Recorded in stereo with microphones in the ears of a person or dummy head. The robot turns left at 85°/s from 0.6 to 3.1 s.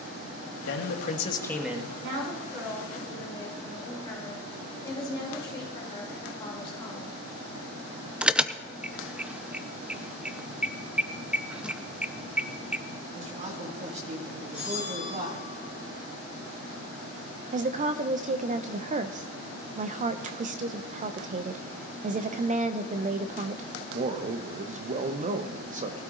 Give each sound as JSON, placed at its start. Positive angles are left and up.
{"t": 0.7, "sound": "a man speaking", "azimuth_deg": 85, "distance_m": 1.5}
{"t": 2.0, "sound": "a woman speaking", "azimuth_deg": -110, "distance_m": 4.0}
{"t": 8.2, "sound": "an alarm", "side_deg": -5, "distance_m": 0.6}
{"t": 13.2, "sound": "a man speaking", "side_deg": -35, "distance_m": 2.5}
{"t": 14.5, "sound": "a bell", "side_deg": -5, "distance_m": 6.5}
{"t": 17.5, "sound": "a woman speaking", "side_deg": -35, "distance_m": 0.8}
{"t": 23.9, "sound": "a man speaking", "side_deg": -40, "distance_m": 1.0}